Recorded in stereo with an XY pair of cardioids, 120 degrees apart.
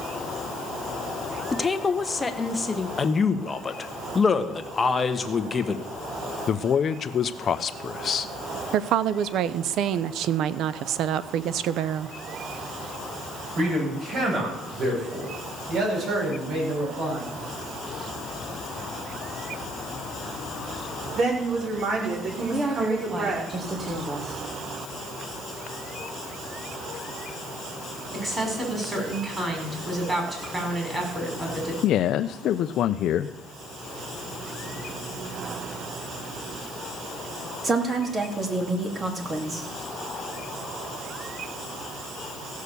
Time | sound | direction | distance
1.5 | a woman speaking | 25° left | 0.7 m
3.0 | a man speaking | 25° left | 1.3 m
6.5 | a man speaking | 45° left | 0.7 m
8.7 | a woman speaking | 65° right | 0.7 m
13.6 | a man speaking | 40° right | 6.5 m
15.7 | a man speaking | 60° right | 9 m
21.1 | a woman speaking | 60° right | 5 m
22.5 | a woman speaking | 25° right | 2 m
28.1 | a woman speaking | 15° right | 5.5 m
31.8 | a man speaking | 60° left | 0.5 m
37.6 | a woman speaking | 25° right | 2.5 m